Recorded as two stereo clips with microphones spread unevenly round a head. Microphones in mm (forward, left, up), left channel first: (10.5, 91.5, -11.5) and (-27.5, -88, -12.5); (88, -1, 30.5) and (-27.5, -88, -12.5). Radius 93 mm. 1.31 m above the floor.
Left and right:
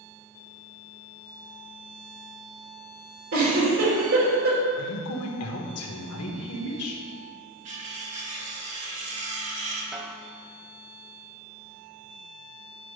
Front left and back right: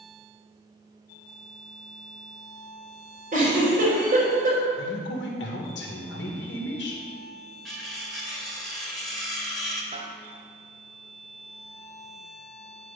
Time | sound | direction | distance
3.3 | a giggle | 115° right | 4 m
4.8 | a woman speaking | 70° left | 1.5 m
7.7 | cutlery clinking | 50° right | 1.8 m
9.9 | a snare drum | 175° left | 1.2 m